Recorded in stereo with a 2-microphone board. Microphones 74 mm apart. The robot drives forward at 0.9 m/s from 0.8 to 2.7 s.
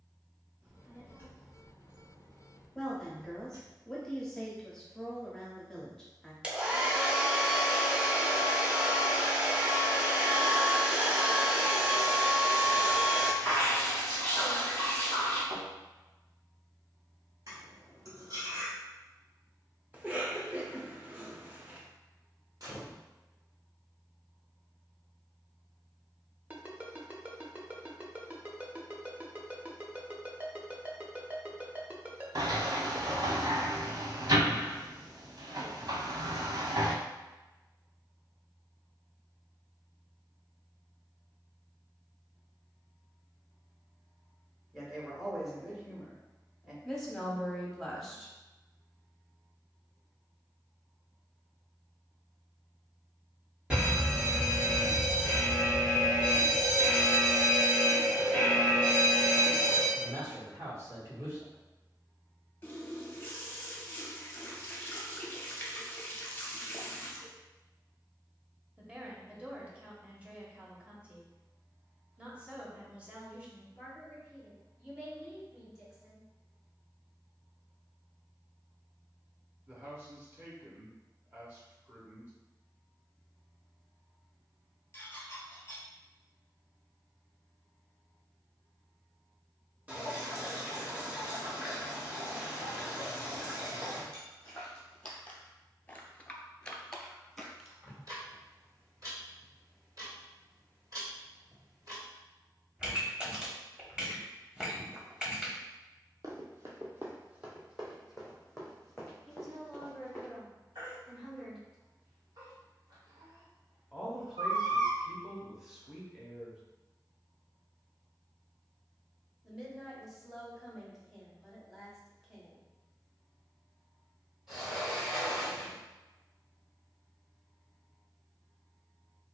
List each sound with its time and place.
0.6 s a child speaking: 25° right (ahead or behind), 1.3 m; by 3.7 s 45° right (ahead or behind), 0.8 m
2.8 s a woman speaking: 5° left (ahead or behind), 0.6 m
6.4 s a hair dryer: 15° right (ahead or behind), 0.5 m
13.4 s dripping: 25° left (ahead or behind), 1.3 m
15.5 s a thud: 30° right (ahead or behind), 1.1 m
17.5 s cutlery clinking: 60° right (ahead or behind), 1.4 m
19.9 s a cough: 20° right (ahead or behind), 0.6 m
22.6 s a gunshot: 55° right (ahead or behind), 1.0 m
26.5 s a ringtone: 25° right (ahead or behind), 0.6 m
32.4 s a sliding door: 60° right (ahead or behind), 0.6 m
44.7 s a man speaking: centre (ahead or behind), 1.5 m
46.8 s a woman speaking: 5° left (ahead or behind), 0.7 m
53.7 s a fire alarm: 15° right (ahead or behind), 1.6 m
60.0 s a man speaking: 40° right (ahead or behind), 1.4 m
62.6 s a running tap: 30° left (ahead or behind), 0.7 m
68.8 s a woman speaking: 20° right (ahead or behind), 0.8 m
73.8 s a woman speaking: 5° right (ahead or behind), 0.9 m
79.7 s a man speaking: 30° right (ahead or behind), 0.9 m
84.9 s dishes clattering: 30° left (ahead or behind), 1.7 m
89.9 s dripping: 20° right (ahead or behind), 0.9 m
94.1 s footsteps: 15° left (ahead or behind), 1.5 m; by 97.7 s centre (ahead or behind), 1.0 m
97.8 s ticking: 55° right (ahead or behind), 1.9 m
102.8 s a pop: 15° right (ahead or behind), 0.9 m
106.2 s running footsteps: 50° right (ahead or behind), 0.8 m; by 110.3 s 20° left (ahead or behind), 2 m
109.3 s a woman speaking: 5° right (ahead or behind), 1.2 m
110.8 s a baby crying: 65° right (ahead or behind), 1.4 m
113.9 s a man speaking: 5° right (ahead or behind), 0.9 m
119.4 s a woman speaking: 5° right (ahead or behind), 1.2 m
124.5 s a sliding door: 5° right (ahead or behind), 1.9 m